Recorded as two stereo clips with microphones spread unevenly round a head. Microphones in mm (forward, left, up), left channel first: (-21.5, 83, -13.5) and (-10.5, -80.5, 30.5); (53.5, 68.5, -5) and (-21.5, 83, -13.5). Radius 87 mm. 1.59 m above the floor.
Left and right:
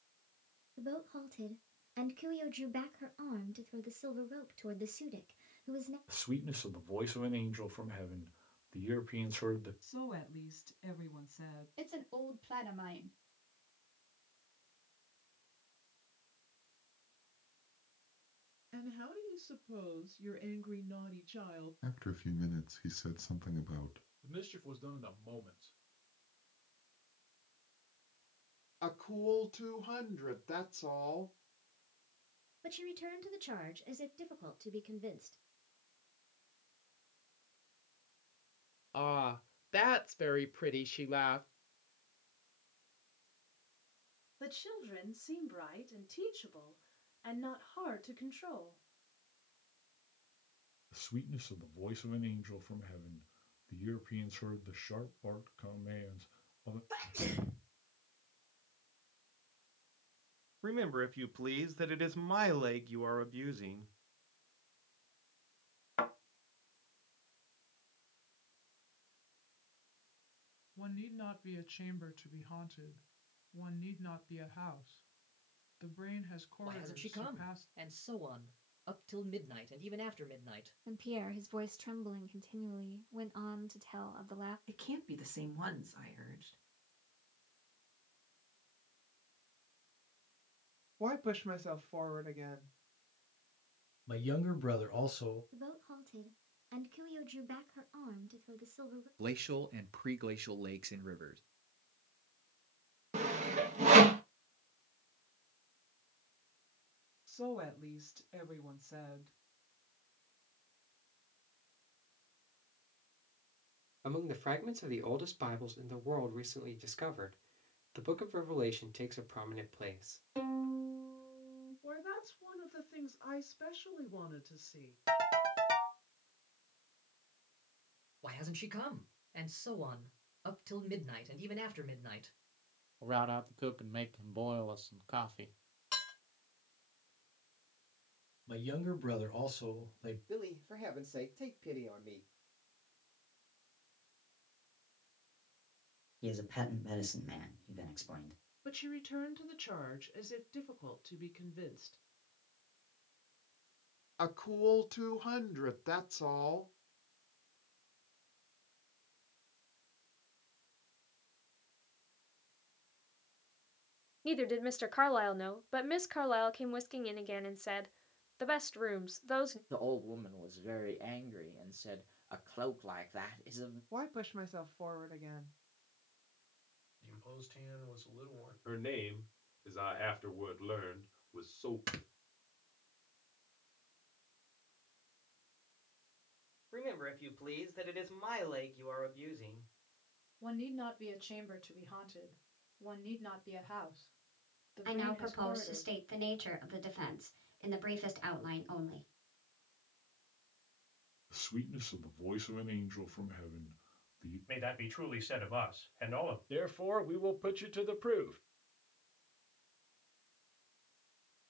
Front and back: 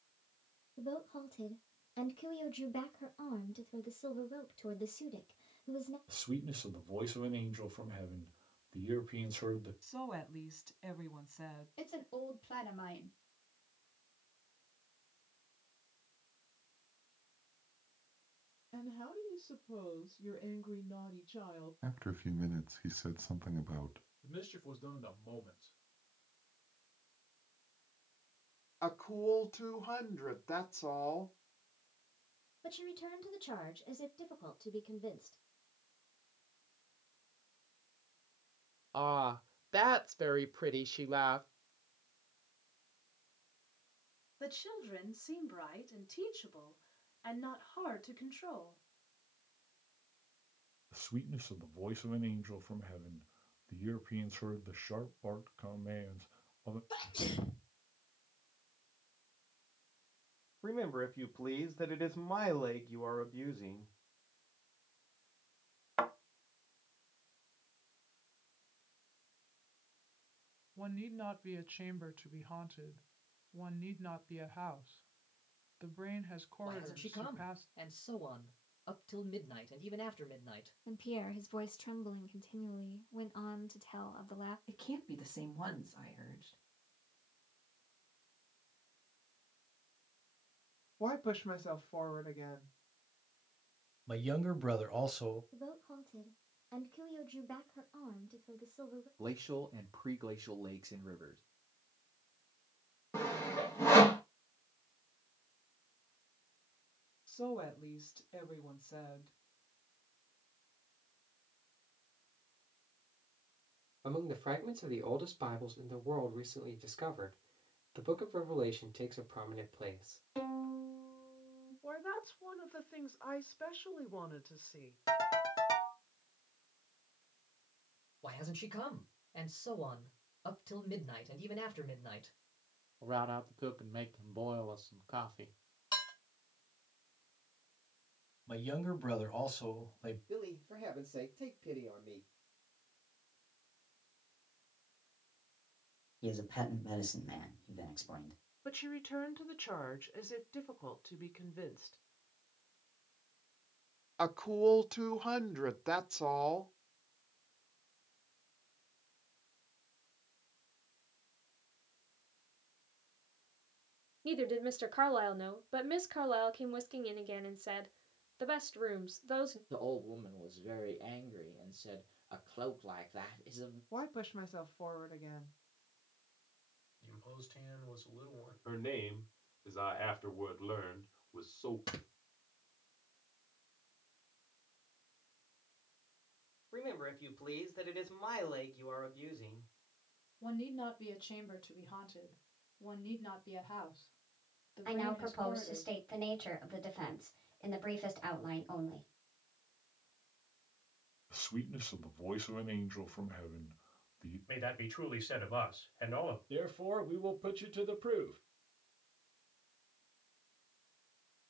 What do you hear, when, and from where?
0.8 s a woman speaking: 40° right, 0.8 m
6.1 s a man speaking: 160° right, 1.0 m
9.8 s a woman speaking: 75° left, 1.1 m
11.8 s a woman speaking: 20° right, 1.4 m
18.7 s a woman speaking: 55° right, 0.8 m
21.8 s a man speaking: 100° left, 0.8 m
24.2 s a man speaking: 20° right, 1.3 m
28.8 s a woman speaking: 35° left, 1.2 m
32.6 s a woman speaking: 40° right, 0.8 m
38.9 s a woman speaking: 140° left, 0.5 m
44.4 s a woman speaking: 25° left, 1.5 m
50.9 s a man speaking: 105° left, 0.6 m
56.9 s a sneeze: 5° right, 0.6 m
60.6 s a man speaking: 90° right, 0.5 m
66.0 s a thud: 65° left, 1.5 m
70.8 s a woman speaking: 100° left, 0.8 m
76.7 s a man speaking: 30° right, 0.8 m
80.9 s a woman speaking: 25° right, 0.5 m
84.7 s a woman speaking: 70° right, 1.4 m
91.0 s a woman speaking: 25° right, 0.8 m
94.1 s a man speaking: 80° left, 0.9 m
95.5 s a woman speaking: 95° right, 0.9 m
99.2 s a man speaking: 125° right, 0.5 m
103.1 s sawing: 65° right, 0.5 m
107.3 s a woman speaking: straight ahead, 1.8 m
114.0 s a man speaking: 135° right, 1.0 m
120.3 s a violin: 70° right, 1.4 m
121.8 s a woman speaking: 60° left, 1.0 m
125.1 s a ringtone: 35° right, 1.1 m
128.2 s a man speaking: 40° right, 1.2 m
133.0 s a man speaking: 140° right, 0.6 m
135.9 s dishes clattering: 5° left, 2 m
138.5 s a man speaking: 55° left, 1.9 m
140.3 s a man speaking: 155° right, 0.9 m
146.2 s a man speaking: 5° left, 1.7 m
148.7 s a woman speaking: 50° left, 1.1 m
154.2 s a woman speaking: 85° left, 0.6 m
164.2 s a woman speaking: 175° right, 0.5 m
169.7 s a man speaking: 155° right, 0.6 m
173.9 s a woman speaking: 25° right, 0.5 m
177.0 s a man speaking: 10° left, 2 m
178.7 s a man speaking: 20° left, 1.9 m
181.9 s snoring: 55° right, 0.8 m
186.7 s a man speaking: 10° left, 1.9 m
190.4 s a woman speaking: 5° left, 1.6 m
194.8 s a woman speaking: 95° right, 1.6 m
201.3 s a man speaking: 50° left, 1.5 m
204.5 s a man speaking: 10° left, 2 m
206.5 s a man speaking: 165° right, 0.9 m